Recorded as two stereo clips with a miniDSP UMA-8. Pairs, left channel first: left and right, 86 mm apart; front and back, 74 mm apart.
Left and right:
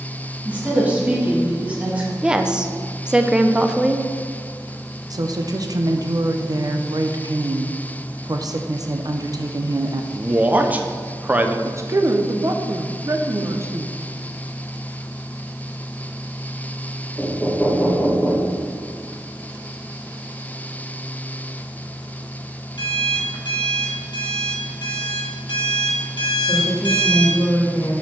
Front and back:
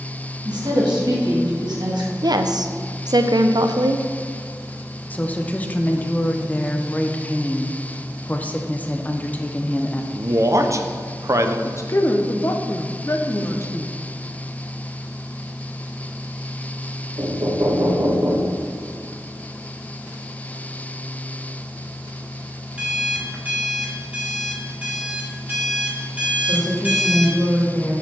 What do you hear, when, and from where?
0.5 s a woman speaking: 165° right, 1.9 m
2.2 s a woman speaking: 170° right, 0.5 m
5.1 s a woman speaking: 65° right, 0.6 m
10.1 s a man speaking: 155° right, 0.6 m
11.7 s a man speaking: 40° right, 0.6 m
17.2 s knocking: 170° left, 2.5 m
22.8 s an alarm clock: 110° left, 1.5 m
26.4 s a woman speaking: 50° left, 1.7 m